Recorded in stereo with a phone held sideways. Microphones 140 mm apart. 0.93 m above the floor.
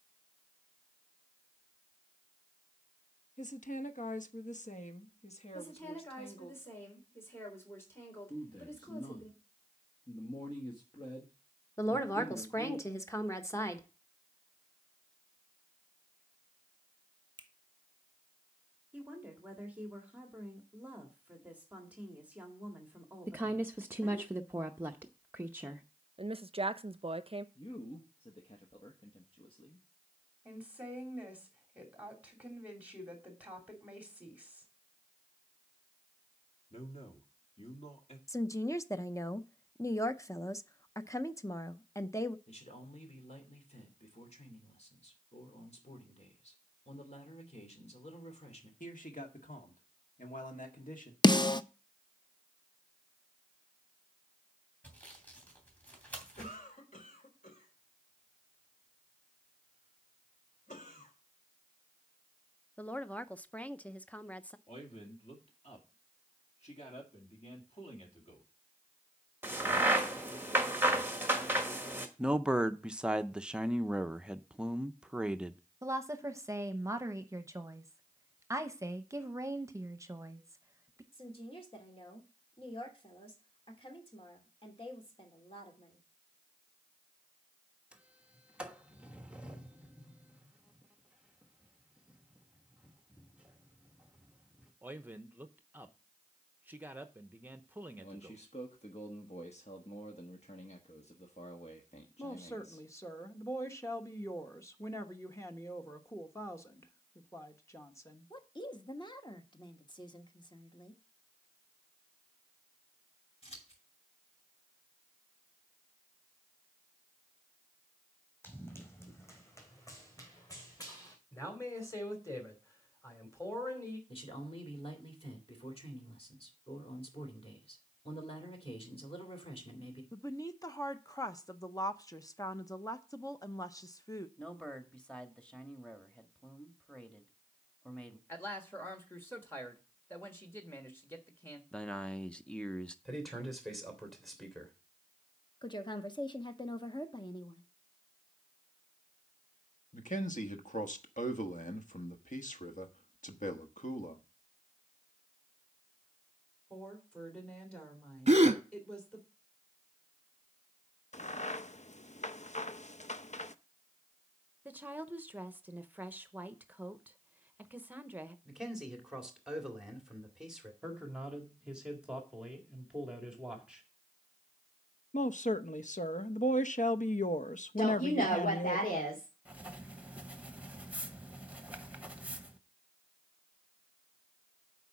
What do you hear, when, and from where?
3.4 s a woman speaking: 60° left (ahead or behind), 0.9 m; by 6.5 s 40° left (ahead or behind), 1.8 m
5.5 s a woman speaking: 20° left (ahead or behind), 3.5 m
8.3 s a man speaking: 30° left (ahead or behind), 1.7 m
11.8 s a woman speaking: 20° left (ahead or behind), 1.2 m
17.4 s a finger snap: 35° right (ahead or behind), 0.8 m
18.9 s a woman speaking: 10° right (ahead or behind), 1.6 m
23.3 s a woman speaking: 15° right (ahead or behind), 0.7 m
26.2 s a woman speaking: 45° right (ahead or behind), 0.6 m
27.6 s a man speaking: 40° left (ahead or behind), 1.2 m
30.4 s a woman speaking: 10° right (ahead or behind), 2.5 m
36.7 s a man speaking: 50° left (ahead or behind), 1.9 m
38.3 s a woman speaking: 20° left (ahead or behind), 0.5 m
42.5 s a man speaking: 50° left (ahead or behind), 2.5 m
48.8 s a man speaking: 70° left (ahead or behind), 1.8 m
51.2 s a snare drum: 30° left (ahead or behind), 0.5 m
54.8 s sawing: 10° left (ahead or behind), 3 m
56.4 s a cough: 65° left (ahead or behind), 4 m
62.8 s a woman speaking: 10° left (ahead or behind), 0.5 m
64.7 s a man speaking: 50° left (ahead or behind), 2.5 m
69.4 s a crack: 15° right (ahead or behind), 1.5 m
72.2 s a man speaking: 5° right (ahead or behind), 0.6 m
75.8 s a woman speaking: 20° right (ahead or behind), 0.8 m
81.1 s a woman speaking: 40° left (ahead or behind), 3 m
87.9 s a sliding door: 10° right (ahead or behind), 1.2 m
94.8 s a man speaking: 15° right (ahead or behind), 0.8 m
98.0 s a man speaking: 50° left (ahead or behind), 1.3 m
102.2 s a woman speaking: 20° left (ahead or behind), 1.0 m
108.3 s a woman speaking: 30° left (ahead or behind), 1.2 m
113.4 s scissors: 45° left (ahead or behind), 4.5 m
118.4 s running footsteps: 15° left (ahead or behind), 2 m; by 121.2 s 30° left (ahead or behind), 3.5 m
121.3 s a man speaking: 25° left (ahead or behind), 2.5 m
124.1 s a man speaking: 45° left (ahead or behind), 3 m
130.1 s a woman speaking: 25° left (ahead or behind), 0.7 m
134.4 s a man speaking: 10° left (ahead or behind), 1.3 m
138.3 s a man speaking: 15° left (ahead or behind), 1.2 m
141.7 s a man speaking: 5° left (ahead or behind), 0.5 m
143.1 s a man speaking: centre (ahead or behind), 3 m
145.6 s a woman speaking: 35° left (ahead or behind), 0.9 m
149.9 s a man speaking: 65° left (ahead or behind), 1.2 m
156.7 s a woman speaking: 5° left (ahead or behind), 3 m
158.3 s a gasp: 50° right (ahead or behind), 1.0 m
161.1 s a crack: 55° left (ahead or behind), 0.5 m
164.7 s a woman speaking: 15° right (ahead or behind), 0.8 m
168.4 s a man speaking: 5° right (ahead or behind), 2 m
170.8 s a man speaking: 5° right (ahead or behind), 2.5 m
175.1 s a woman speaking: 60° left (ahead or behind), 0.7 m
177.8 s a woman speaking: 80° left, 2 m
179.4 s writing: 10° right (ahead or behind), 1.0 m